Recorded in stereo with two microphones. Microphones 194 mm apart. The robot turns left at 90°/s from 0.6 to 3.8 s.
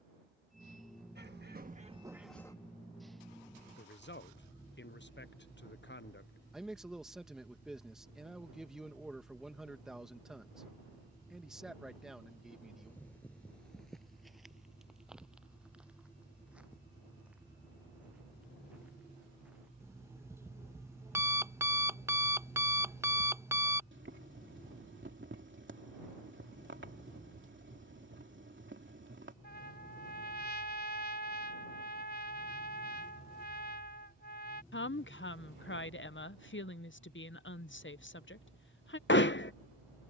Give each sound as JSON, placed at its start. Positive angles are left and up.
{"t": 1.1, "sound": "a bird", "azimuth_deg": -75}
{"t": 3.8, "sound": "a man speaking", "side_deg": 65}
{"t": 6.5, "sound": "a man speaking", "side_deg": -5}
{"t": 12.8, "sound": "footsteps", "side_deg": 10}
{"t": 19.8, "sound": "an alarm clock", "side_deg": -15}
{"t": 23.9, "sound": "boiling", "side_deg": -75}
{"t": 29.4, "sound": "a trumpet", "side_deg": 55}
{"t": 34.7, "sound": "a woman speaking", "side_deg": 80}
{"t": 39.1, "sound": "hammering", "side_deg": 70}